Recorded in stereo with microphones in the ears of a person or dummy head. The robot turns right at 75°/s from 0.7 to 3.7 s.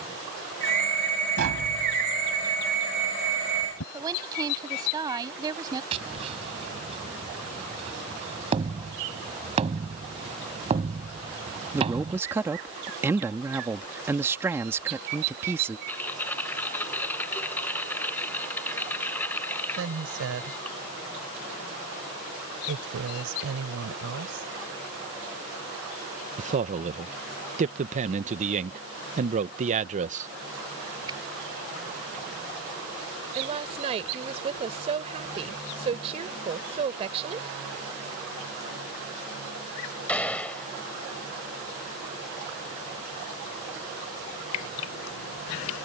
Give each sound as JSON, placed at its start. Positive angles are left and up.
{"t": 1.4, "sound": "tapping", "side_deg": -80}
{"t": 3.9, "sound": "a woman speaking", "side_deg": -20}
{"t": 5.9, "sound": "tapping", "side_deg": -35}
{"t": 11.7, "sound": "a man speaking", "side_deg": -15}
{"t": 15.9, "sound": "typing on a keyboard", "side_deg": 10}
{"t": 19.8, "sound": "a woman speaking", "side_deg": -70}
{"t": 26.4, "sound": "a man speaking", "side_deg": -40}
{"t": 31.1, "sound": "a finger snap", "side_deg": -20}
{"t": 33.4, "sound": "a woman speaking", "side_deg": -35}
{"t": 40.1, "sound": "a gunshot", "side_deg": 10}
{"t": 44.5, "sound": "dripping", "side_deg": 85}